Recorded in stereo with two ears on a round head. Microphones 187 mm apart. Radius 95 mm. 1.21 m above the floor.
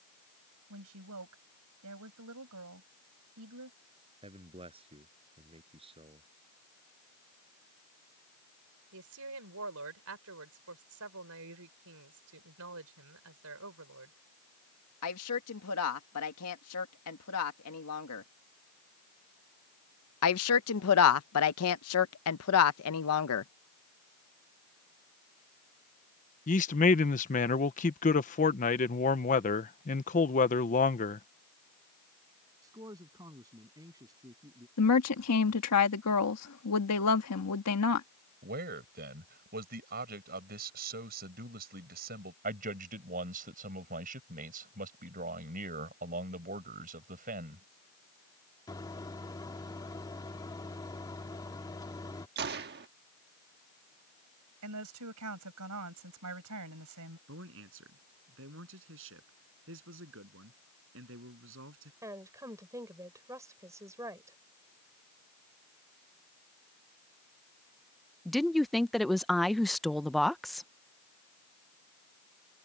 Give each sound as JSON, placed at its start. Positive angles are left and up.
{"t": 0.7, "sound": "a woman speaking", "side_deg": -85}
{"t": 4.2, "sound": "a man speaking", "side_deg": -25}
{"t": 8.9, "sound": "a woman speaking", "side_deg": -80}
{"t": 15.0, "sound": "a woman speaking", "side_deg": 80}
{"t": 20.2, "sound": "a woman speaking", "side_deg": 80}
{"t": 26.5, "sound": "a man speaking", "side_deg": 35}
{"t": 32.6, "sound": "a man speaking", "side_deg": -15}
{"t": 34.8, "sound": "a woman speaking", "side_deg": 90}
{"t": 38.4, "sound": "a man speaking", "side_deg": -45}
{"t": 42.4, "sound": "a man speaking", "side_deg": -40}
{"t": 48.7, "sound": "a microwave", "side_deg": 15}
{"t": 52.4, "sound": "a gunshot", "side_deg": -50}
{"t": 54.6, "sound": "a woman speaking", "side_deg": -90}
{"t": 57.3, "sound": "a man speaking", "side_deg": -60}
{"t": 62.0, "sound": "a woman speaking", "side_deg": -15}
{"t": 68.2, "sound": "a woman speaking", "side_deg": 0}